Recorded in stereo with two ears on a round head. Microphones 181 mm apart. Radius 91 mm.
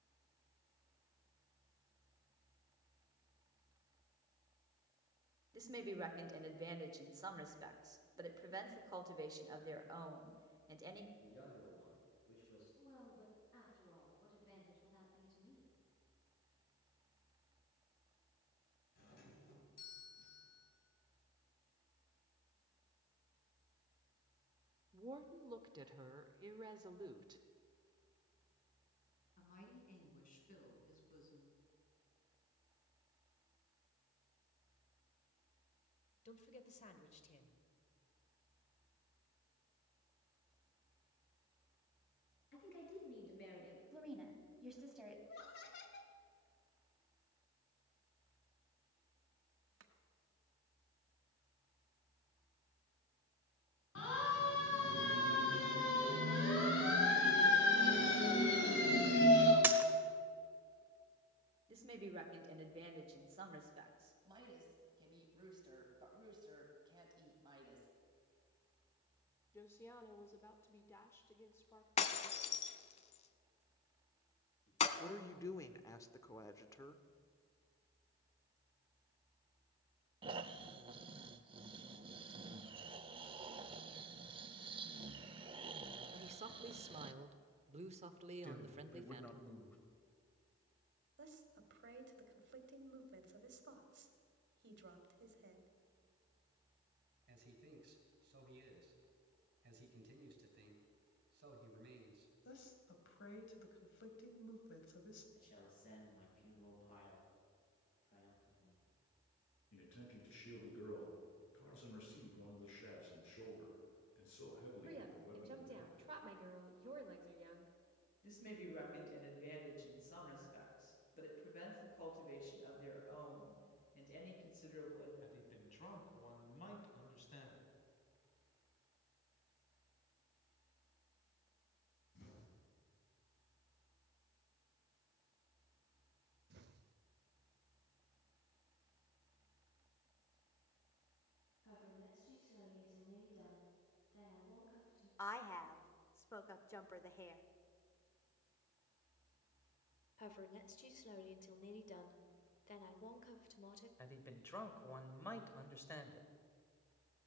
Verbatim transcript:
This may be reckoned an advantage in some respects, but it prevents the cultivation of their own, and any The younger one, which was Well, but after all, what advantage will that be to me? Wharton looked at her, irresolute. A mighty anguish filled his bosom. Don't forget the sandwich tin. I think I did mean to marry him. Lorena, your sister. This may be reckoned an advantage in some respects. Midas can eat Rooster, but Rooster can't eat Midas. Josiana was about to be dashed against Farquhar. "What are you doing?" asked the coadjutor. He softly smiled, blew softly on the Still friendly they would not phantom. move. Thus a prey to the conflicting movements of his thoughts, he dropped his head. As he thinks, so he is. As he continues to think, so he remains. Thus a prey to the conflicting movements of his I shall ascend my funeral pile triumphantly. In attempting to shield the girl, Tarzan received one of the shafts in the shoulder, and so heavily Hurry did up the and weapon jump down. impart. Trot, my girl. Your legs are young. This may be reckoned an advantage in some respects, but it prevents the cultivation of their own, and any considerable ad- Had he been drunk, one might understand it. I've read next week's early. It is nearly done. Diane won't have to. I have, spoke up Jumper the Hare. I've read next stew slowly until nearly done. Then add one cup of tomato. Had he been drunk, one might understand it.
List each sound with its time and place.
5.5 s a woman speaking: 20° right (ahead or behind), 1.6 m
11.2 s a man speaking: 55° left (ahead or behind), 7 m
12.7 s a woman speaking: 20° left (ahead or behind), 5.5 m
18.9 s a doorbell: 50° left (ahead or behind), 4 m
24.9 s a woman speaking: 20° right (ahead or behind), 0.8 m
29.4 s a woman speaking: 45° left (ahead or behind), 4.5 m
36.2 s a woman speaking: 35° left (ahead or behind), 1.6 m
42.5 s a woman speaking: 50° left (ahead or behind), 7 m
43.9 s a woman speaking: centre (ahead or behind), 2.5 m
45.2 s laughter: 55° left (ahead or behind), 2.5 m
49.8 s chopping: 70° right (ahead or behind), 1.3 m
54.0 s a siren: 70° left (ahead or behind), 6 m; by 59.5 s 55° left (ahead or behind), 4.5 m
59.6 s a dropped coin: 10° right (ahead or behind), 0.7 m
61.7 s a woman speaking: 30° right (ahead or behind), 1.5 m
64.2 s a woman speaking: 25° right (ahead or behind), 3 m
69.5 s a woman speaking: 15° left (ahead or behind), 0.9 m
72.0 s breaking glass: 35° left (ahead or behind), 0.9 m
75.0 s a woman speaking: 15° left (ahead or behind), 0.8 m
80.2 s snoring: 25° right (ahead or behind), 0.6 m
86.1 s a man speaking: 30° right (ahead or behind), 0.9 m
88.4 s a man speaking: 10° left (ahead or behind), 2 m
91.2 s a woman speaking: 60° right (ahead or behind), 1.9 m
97.3 s a man speaking: 55° right (ahead or behind), 2.5 m
102.5 s a woman speaking: 65° left (ahead or behind), 3 m
105.3 s a man speaking: 45° left (ahead or behind), 8.5 m
109.7 s a man speaking: 70° left (ahead or behind), 8 m
114.8 s a woman speaking: 25° right (ahead or behind), 1.6 m
118.2 s a woman speaking: 40° left (ahead or behind), 7.5 m
125.2 s a man speaking: 35° left (ahead or behind), 3.5 m
132.2 s an explosion: 60° left (ahead or behind), 4 m
136.5 s an explosion: 55° right (ahead or behind), 0.6 m
141.6 s a woman speaking: 80° left, 5 m
145.2 s a woman speaking: 15° left (ahead or behind), 1.1 m
150.2 s a woman speaking: 40° left (ahead or behind), 1.3 m
154.0 s a man speaking: 15° left (ahead or behind), 1.6 m